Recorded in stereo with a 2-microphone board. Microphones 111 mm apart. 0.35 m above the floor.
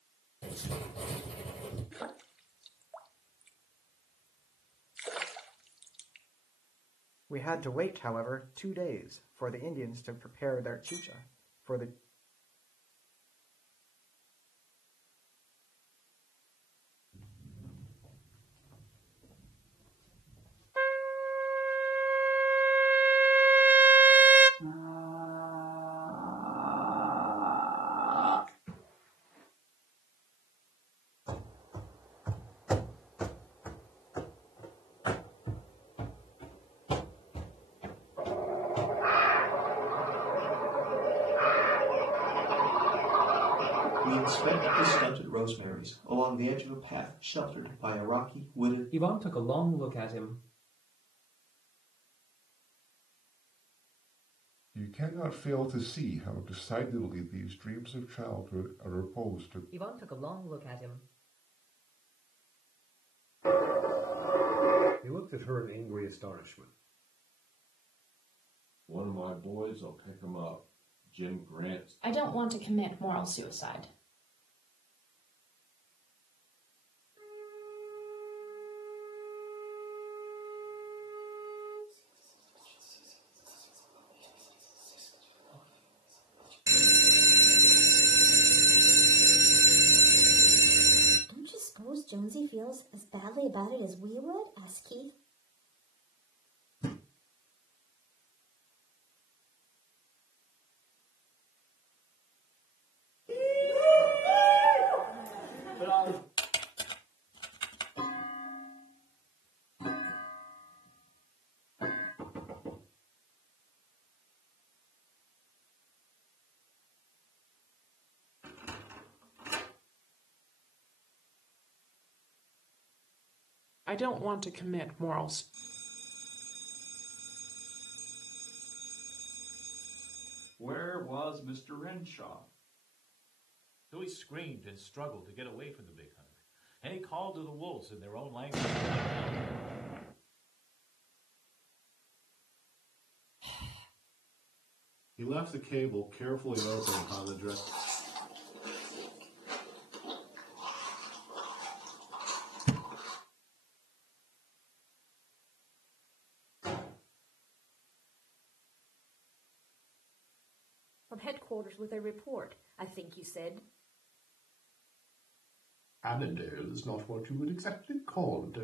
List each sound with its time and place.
0.4 s writing: 60° left (ahead or behind), 4 m
1.9 s a splash: 5° right (ahead or behind), 1.0 m
7.3 s a man speaking: 20° left (ahead or behind), 0.8 m
10.9 s a clink: 25° left (ahead or behind), 4.5 m
17.1 s footsteps: 15° left (ahead or behind), 3.5 m; by 20.7 s 30° left (ahead or behind), 6.5 m
20.8 s a trumpet: 15° right (ahead or behind), 0.7 m
24.6 s frying: 65° right (ahead or behind), 3.5 m
28.5 s a splash: 10° left (ahead or behind), 4 m
31.3 s running footsteps: 40° right (ahead or behind), 1.4 m; by 39.1 s 60° left (ahead or behind), 4 m
38.2 s a bird: 25° left (ahead or behind), 5.5 m
44.0 s a man speaking: 60° right (ahead or behind), 2.5 m
48.9 s a man speaking: 30° left (ahead or behind), 1.7 m
54.8 s a man speaking: 5° left (ahead or behind), 2 m
59.7 s a man speaking: 10° right (ahead or behind), 1.1 m
63.5 s a dropped coin: 25° left (ahead or behind), 1.8 m
65.0 s a man speaking: 25° right (ahead or behind), 1.3 m
68.9 s a man speaking: 40° right (ahead or behind), 3.5 m
72.0 s a woman speaking: 60° left (ahead or behind), 1.9 m
77.2 s a flute: 40° right (ahead or behind), 1.9 m
81.9 s whispering: 50° right (ahead or behind), 2 m
86.7 s a bell: 25° right (ahead or behind), 1.6 m
91.3 s a woman speaking: 40° right (ahead or behind), 1.5 m
96.8 s a thud: 35° left (ahead or behind), 3.5 m
103.3 s a shout: 20° left (ahead or behind), 4 m
106.4 s typing on a keyboard: 40° left (ahead or behind), 0.9 m
108.0 s a clunk: 45° left (ahead or behind), 6 m
112.2 s knocking: 10° right (ahead or behind), 5 m
118.4 s a sliding door: 20° right (ahead or behind), 1.3 m
123.9 s a woman speaking: centre (ahead or behind), 0.9 m
125.5 s a bell: 30° left (ahead or behind), 2.5 m
130.6 s a man speaking: 35° left (ahead or behind), 2.5 m
133.9 s a man speaking: 5° right (ahead or behind), 1.7 m
138.5 s an explosion: 5° right (ahead or behind), 0.5 m
143.4 s breathing: 65° right (ahead or behind), 2 m
145.2 s a man speaking: 15° left (ahead or behind), 4.5 m
146.6 s chewing: 40° left (ahead or behind), 5 m
152.7 s a thud: 70° right (ahead or behind), 0.6 m
156.6 s a gunshot: 30° left (ahead or behind), 5.5 m
161.1 s a woman speaking: 15° right (ahead or behind), 1.1 m
166.0 s a man speaking: 25° left (ahead or behind), 2.5 m